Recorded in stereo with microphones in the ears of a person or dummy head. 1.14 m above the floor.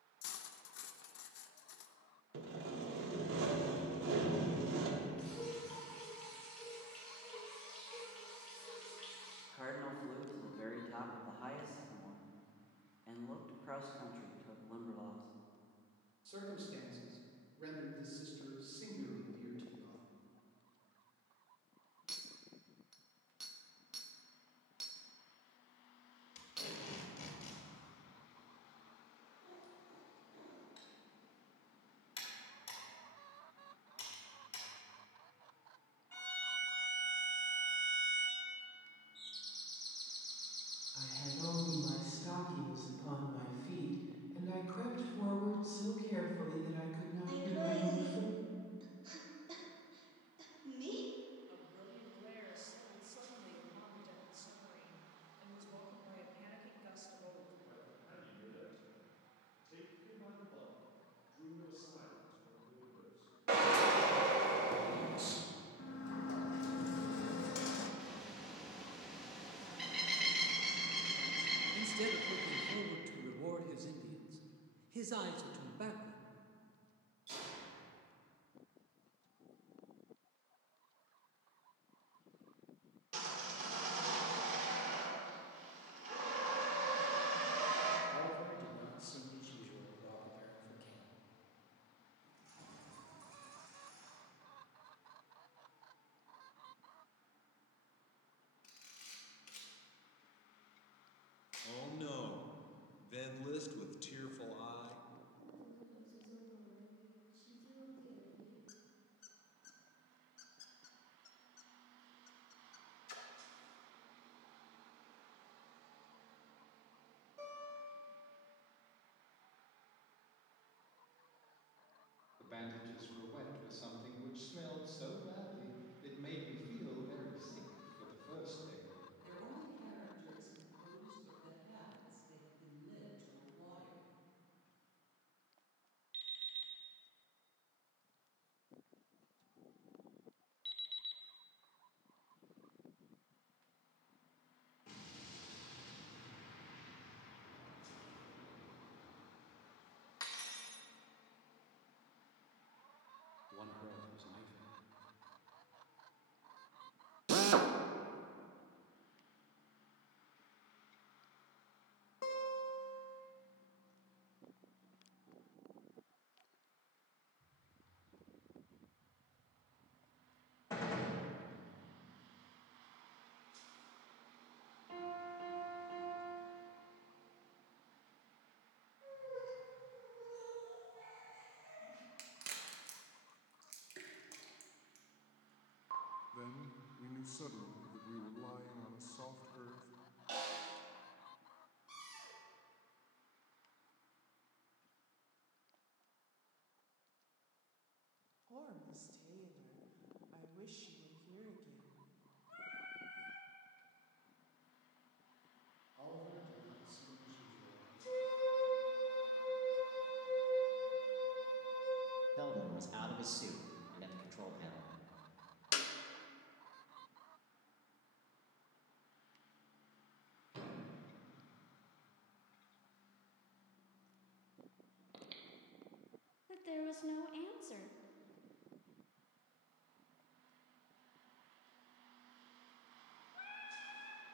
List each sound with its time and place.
0.2 s cutlery clinking: 70° left (ahead or behind), 0.5 m
2.3 s sawing: 65° right (ahead or behind), 1.2 m
5.2 s dripping: 5° left (ahead or behind), 3.5 m
9.5 s a man speaking: 5° left (ahead or behind), 1.2 m
16.2 s a man speaking: 30° right (ahead or behind), 3.5 m
22.1 s a clink: centre (ahead or behind), 0.8 m
26.4 s tape being pulled: 45° left (ahead or behind), 1.5 m
29.4 s a cat meowing: 35° right (ahead or behind), 3 m
30.8 s typing on a keyboard: 30° left (ahead or behind), 1.6 m
36.1 s a violin: 15° left (ahead or behind), 1.4 m
39.1 s a doorbell: centre (ahead or behind), 1.4 m
40.9 s a woman speaking: 20° left (ahead or behind), 3.5 m
47.3 s laughter: 25° right (ahead or behind), 2.5 m
51.5 s a woman speaking: 50° right (ahead or behind), 1.7 m
57.6 s a man speaking: 20° left (ahead or behind), 3 m
63.5 s a drill: 50° right (ahead or behind), 1.4 m
65.8 s a sliding door: 65° left (ahead or behind), 0.9 m
68.0 s a bird: centre (ahead or behind), 1.2 m
71.8 s a man speaking: 45° right (ahead or behind), 0.8 m
77.3 s a gunshot: 35° right (ahead or behind), 3.5 m
83.1 s sawing: 40° right (ahead or behind), 1.8 m
88.1 s a man speaking: 45° left (ahead or behind), 1.2 m
92.2 s keys jangling: 20° right (ahead or behind), 2.5 m
98.6 s a camera shutter: 35° left (ahead or behind), 1.1 m
101.6 s a man speaking: 35° left (ahead or behind), 0.7 m
105.3 s a woman speaking: 45° right (ahead or behind), 3 m
108.7 s a squeak: 80° left, 0.9 m
113.1 s a splash: 45° left (ahead or behind), 0.9 m
117.4 s a guitar: 15° right (ahead or behind), 2.5 m
122.4 s a man speaking: 5° left (ahead or behind), 2.5 m
129.2 s a woman speaking: 50° right (ahead or behind), 3.5 m
136.1 s an alarm clock: 35° right (ahead or behind), 1.5 m
140.7 s an alarm clock: 5° left (ahead or behind), 0.8 m
144.9 s an explosion: 40° left (ahead or behind), 1.4 m
150.2 s cutlery clinking: 20° left (ahead or behind), 0.7 m
153.5 s a man speaking: 30° right (ahead or behind), 0.7 m
157.3 s a drill: 90° right, 0.5 m
162.2 s a guitar: 65° left (ahead or behind), 0.7 m
167.4 s an explosion: 20° right (ahead or behind), 0.7 m
170.7 s a gunshot: 15° left (ahead or behind), 1.1 m
174.9 s a piano: 30° right (ahead or behind), 1.5 m
179.0 s laughter: 50° right (ahead or behind), 2.5 m
182.2 s a crack: 50° right (ahead or behind), 1.1 m
186.3 s a man speaking: 15° left (ahead or behind), 0.5 m
190.3 s a snare drum: 50° right (ahead or behind), 3 m
191.9 s a cupboard door: 5° right (ahead or behind), 3.5 m
198.5 s a woman speaking: 30° right (ahead or behind), 0.7 m
202.5 s singing: 85° left, 1.1 m
205.9 s a man speaking: 40° right (ahead or behind), 1.9 m
208.0 s a flute: 35° left (ahead or behind), 2 m
212.4 s a man speaking: 20° right (ahead or behind), 1.1 m
215.7 s a clap: 75° left (ahead or behind), 0.6 m
220.5 s a thud: 35° right (ahead or behind), 3 m
225.1 s breathing: 30° right (ahead or behind), 1.0 m
226.5 s a woman speaking: 30° left (ahead or behind), 0.6 m
233.3 s singing: 40° left (ahead or behind), 1.0 m